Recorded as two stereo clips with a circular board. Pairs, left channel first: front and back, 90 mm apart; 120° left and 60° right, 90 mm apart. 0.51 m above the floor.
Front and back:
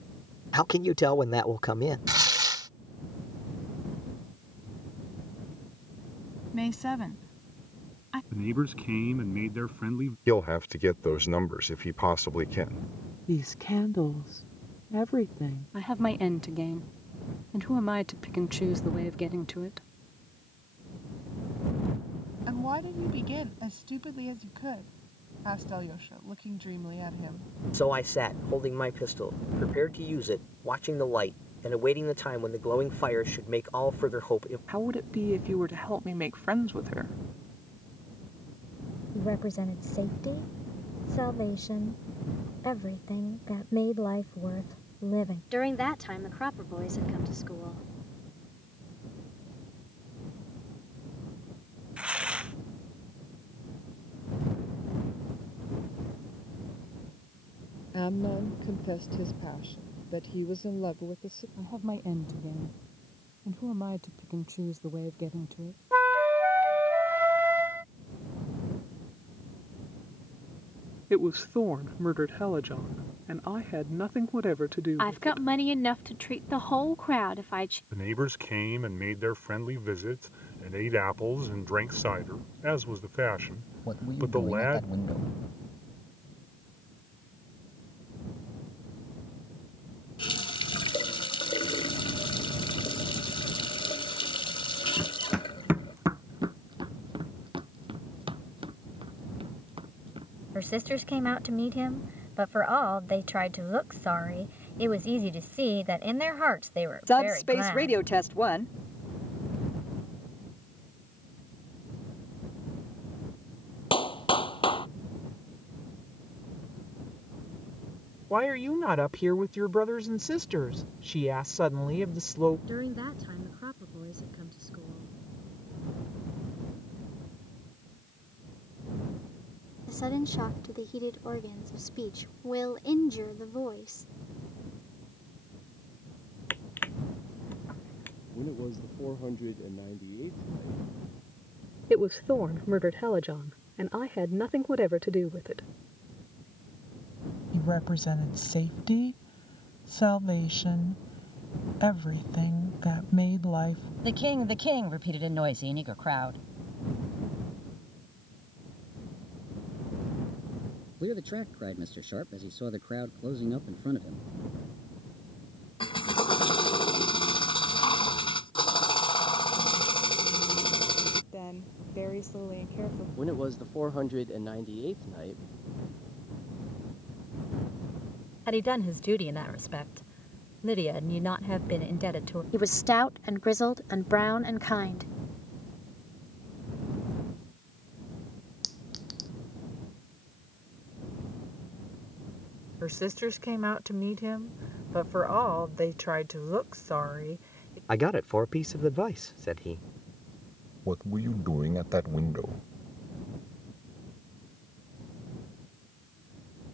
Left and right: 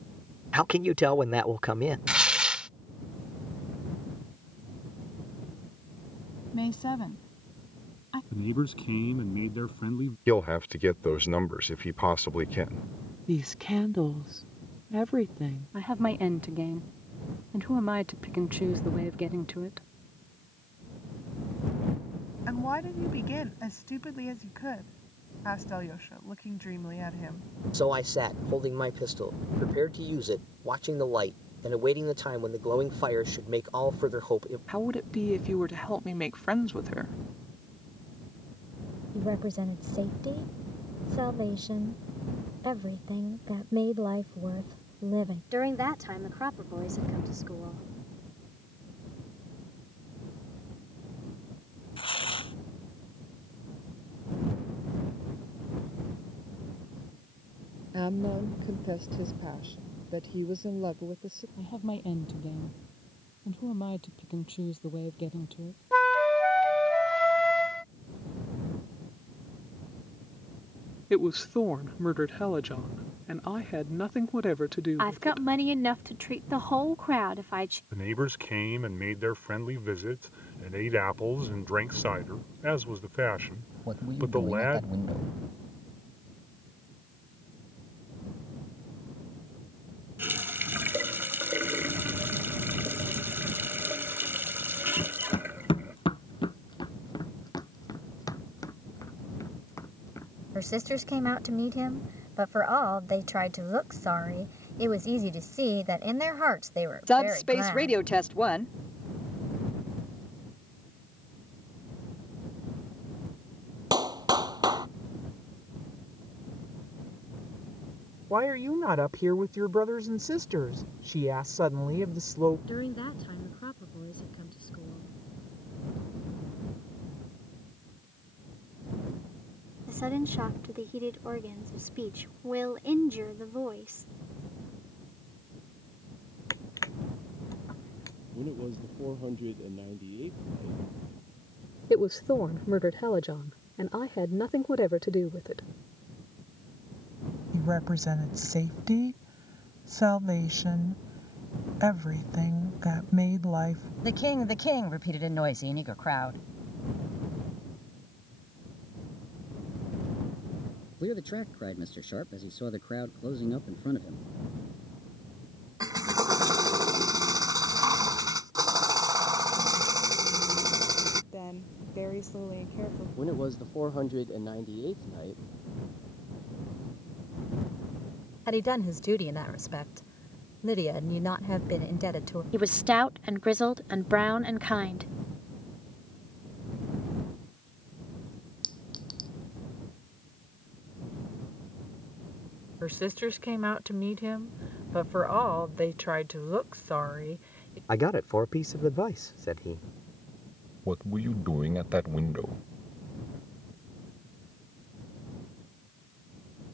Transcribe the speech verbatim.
How can you tell when that will come in? May seventh. I... The neighbors came and made their friendly... He'll have to get those numbers if he possibly can. These candles, everything. I have my end to gain. And who am I to pick and choose the way of getting to it? And why did you begin as stupidly as you could? Asked Alyosha, looking dreamily at him. So I sat, holding my pistol, prepared to use it, watching the light, and awaiting the time when the glowing fire should make all further hope. How would it be if you were to help me make friends with her? You represented safety, salvation, everything that made life worth living. During that time, the Cropper boys had come to school. Amnon confessed his passion, that he was in love with the... I have my end to gain, and who am I to pick and choose the way of getting to it? It was Thorn murdered Helijon, and I had nothing whatever to do with it. I've got money enough to treat the whole crowd if I... Ch- the neighbors came and made their friendly visits, and ate apples and drank cider, as was the fashion. What were you but doing the lad... at that window? Her sisters came out to meet him, but for all they tried to look sorry, it was easy to see that in their hearts they were very glad. Subspace radio test one. Why are you not up here with your brothers and sisters? She asked suddenly of the slow... During that time, the Cropper boys had come to school. A sudden shock to the heated organs of speech will injure the voice. When it was the four hundred ninety-eighth night... It was Thorn murdered Helijon, and I had nothing whatever to do with it. He represented safety, salvation, everything that made life... The king, the king, repeated a noisy and eager crowd. Clear the track, cried Mister Sharp as he saw the crowd closing up in front of him. Then, very slowly and carefully... When it was the four hundred ninety-eighth night... Had he done his duty in that respect, Lydia need not have been indebted to her. He was stout and grizzled and brown and kind. Her sisters came out to meet him, but for all they tried to look sorry. I got it for a piece of advice, said he. What were you doing at that window?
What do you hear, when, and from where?
0.5 s a man speaking: 10° left
2.1 s tearing paper: 140° right
6.5 s a woman speaking: 90° left
8.3 s a man speaking: 105° left
10.3 s a man speaking: 55° left
13.3 s a woman speaking: 20° left
15.7 s a woman speaking: 95° right
22.5 s a woman speaking: straight behind
27.7 s a man speaking: 60° right
34.7 s a woman speaking: 170° right
39.1 s a woman speaking: 40° right
45.5 s a woman speaking: 80° right
52.0 s tearing paper: 105° left
57.9 s a woman speaking: 30° right
61.6 s a woman speaking: 125° left
65.9 s a flute: 165° right
71.1 s a woman speaking: 155° right
75.0 s a woman speaking: 45° right
77.9 s a man speaking: 125° right
83.8 s a man speaking: 30° right
90.2 s a running tap: 5° left
95.0 s running footsteps: 80° left; by 100.3 s straight behind
100.5 s a woman speaking: 115° right
107.1 s a woman speaking: 50° left
113.9 s a clap: 20° right
118.3 s a woman speaking: 95° right
122.7 s a woman speaking: 145° left
129.9 s a woman speaking: 5° right
136.5 s crushing: 70° left
138.3 s a man speaking: 45° right
141.9 s a woman speaking: 115° left
147.5 s a woman speaking: 15° right
154.0 s a woman speaking: 165° left
161.0 s a man speaking: 155° left
165.8 s a drill: 15° right
171.3 s a woman speaking: 60° left
173.2 s a man speaking: 80° left
178.5 s a woman speaking: 70° left
182.5 s a woman speaking: 5° left
188.6 s a clink: 90° left
192.8 s a woman speaking: 125° right
197.9 s a man speaking: 85° left
200.8 s a man speaking: 130° right